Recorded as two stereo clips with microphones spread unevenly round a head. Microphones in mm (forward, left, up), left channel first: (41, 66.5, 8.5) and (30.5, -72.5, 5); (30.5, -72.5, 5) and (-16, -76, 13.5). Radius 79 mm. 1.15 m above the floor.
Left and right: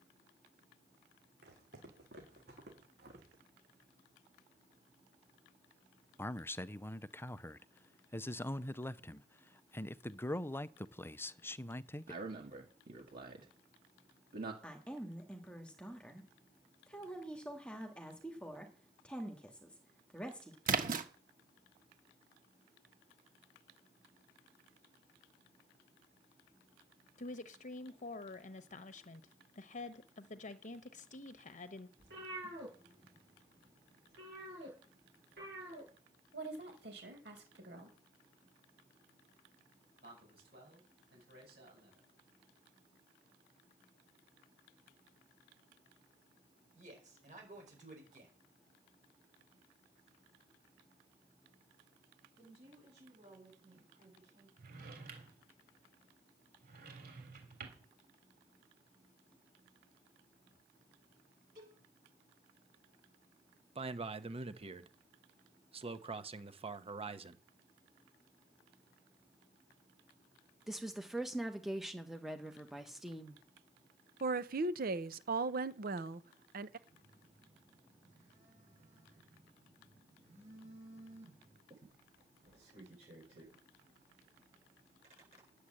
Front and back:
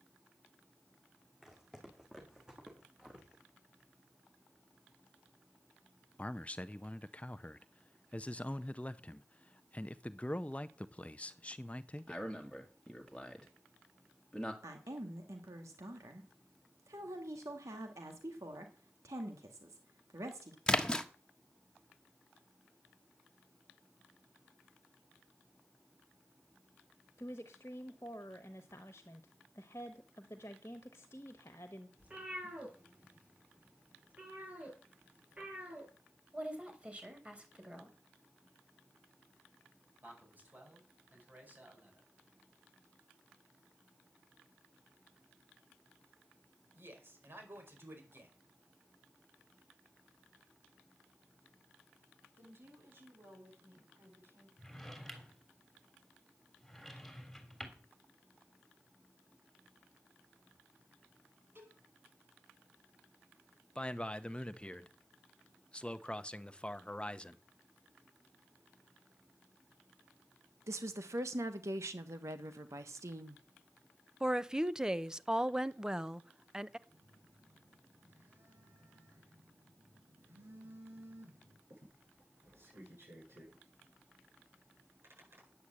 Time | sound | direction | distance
1.4 | footsteps | 95° right | 5.5 m
6.2 | a man speaking | 20° left | 0.5 m
12.1 | a man speaking | 75° right | 1.9 m
14.6 | a woman speaking | 170° left | 1.8 m
20.7 | a splash | 70° right | 1.3 m
27.2 | a woman speaking | 50° left | 1.0 m
32.0 | a cat meowing | 120° right | 7 m
36.3 | a woman speaking | 110° right | 5 m
40.0 | a man speaking | 125° right | 8 m
46.8 | a man speaking | 140° right | 5 m
52.4 | a woman speaking | 150° right | 9.5 m
54.6 | a drawer | 85° right | 3.5 m
61.5 | a cowbell | 140° right | 8.5 m
63.8 | a man speaking | 55° right | 1.0 m
70.7 | a woman speaking | straight behind | 1.3 m
74.2 | a woman speaking | 95° right | 0.8 m
76.9 | a phone buzzing | 150° right | 6 m
81.7 | a squeak | 150° right | 9.5 m